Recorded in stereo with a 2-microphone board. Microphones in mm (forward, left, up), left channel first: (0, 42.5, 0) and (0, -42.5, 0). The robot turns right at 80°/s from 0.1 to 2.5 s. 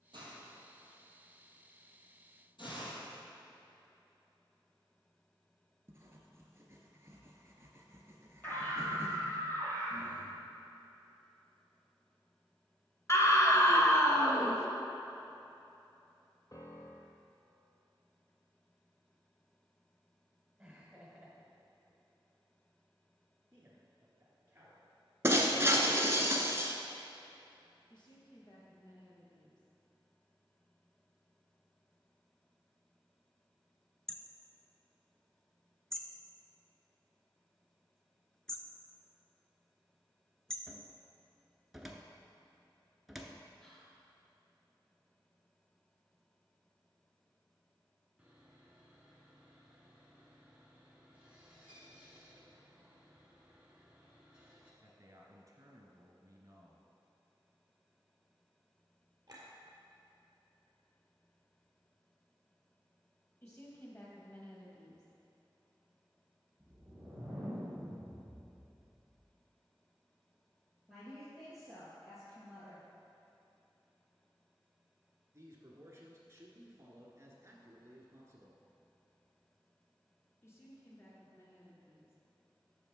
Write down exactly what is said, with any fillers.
Oh! He never killed that coward. Your safety and backup man are the keys. That they are interminable, we know. Your safety and backup men are the keys. Why do you think so? Asked her mother. These proportions should be followed as accurately as possible. Your safety and backup men are the keys.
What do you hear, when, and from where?
0.1 s a hiss: 60° right (ahead or behind), 1.6 m; by 3.2 s 65° left (ahead or behind), 1.6 m
5.9 s writing: 30° right (ahead or behind), 1.1 m
8.4 s a scream: 25° left (ahead or behind), 3 m
13.1 s a scream: 35° left (ahead or behind), 1.2 m
16.5 s a piano: 40° left (ahead or behind), 0.7 m
20.6 s laughter: 10° right (ahead or behind), 1.3 m
23.5 s a man speaking: 25° right (ahead or behind), 3 m
25.2 s breaking glass: 30° right (ahead or behind), 0.8 m
27.9 s a woman speaking: 60° left (ahead or behind), 2.5 m
34.1 s hammering: 10° left (ahead or behind), 0.6 m
40.7 s a cupboard door: 5° right (ahead or behind), 0.7 m
43.6 s whispering: 10° left (ahead or behind), 1.7 m
48.2 s sawing: 15° right (ahead or behind), 1.4 m
54.8 s a man speaking: 40° right (ahead or behind), 1.3 m
59.3 s a clink: 40° right (ahead or behind), 2.0 m
63.4 s a woman speaking: 30° left (ahead or behind), 2.5 m
66.6 s a whoosh: 5° left (ahead or behind), 2.5 m
70.9 s a woman speaking: centre (ahead or behind), 2.5 m
75.3 s a man speaking: 30° right (ahead or behind), 1.5 m
80.4 s a woman speaking: 30° left (ahead or behind), 2 m